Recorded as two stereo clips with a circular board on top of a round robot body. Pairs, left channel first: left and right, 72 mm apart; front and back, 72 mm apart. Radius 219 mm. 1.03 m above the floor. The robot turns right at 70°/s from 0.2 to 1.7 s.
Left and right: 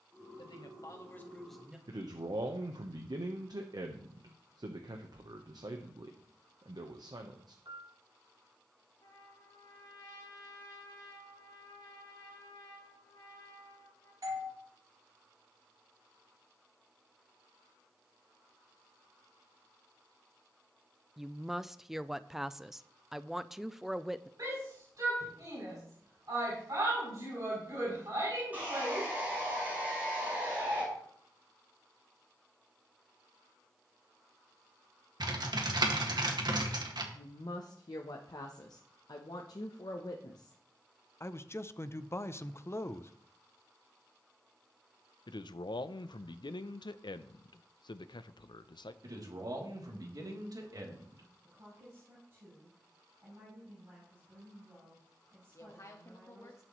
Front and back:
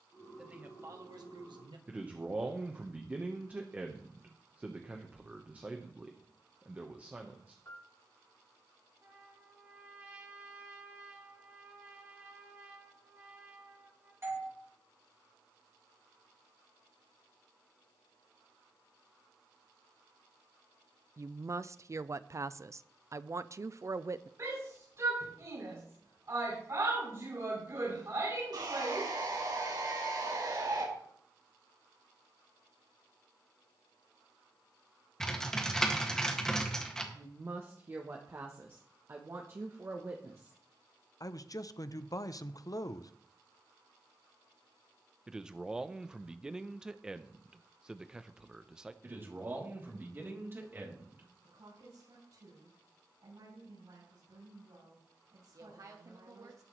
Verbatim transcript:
"It is wrong from beginning to end," said the Caterpillar decidedly, and there was silence. "You must hear what passes. I want you for a witness." "Mister Penis, I found you a good hiding place." "You must hear what passes. I want you for a witness." "I was just going to buy some clothes." "It is wrong from beginning to end," said the Caterpillar decidedly. "It is wrong from beginning to end." The clock had struck two, and my reading lamp was burning low and sputtering on my rose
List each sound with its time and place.
0.4 s a man speaking: 100° left, 1.8 m; by 1.8 s 170° right, 1.8 m
1.9 s a man speaking: 110° right, 1.2 m
7.7 s a piano: 55° right, 2 m
9.0 s a trumpet: 120° left, 1.9 m
14.2 s a doorbell: 125° right, 3.5 m
21.2 s a woman speaking: 175° right, 0.8 m
24.4 s a shout: 135° right, 7 m
28.5 s sawing: 160° right, 8.5 m
35.2 s typing on a keyboard: 80° right, 2 m
37.1 s a woman speaking: 120° left, 1.0 m
41.2 s a man speaking: 35° left, 0.7 m
45.3 s a man speaking: 100° left, 0.7 m
49.0 s a man speaking: 120° right, 3 m
51.4 s a woman speaking: 150° right, 9 m
55.5 s a woman speaking: 140° left, 1.7 m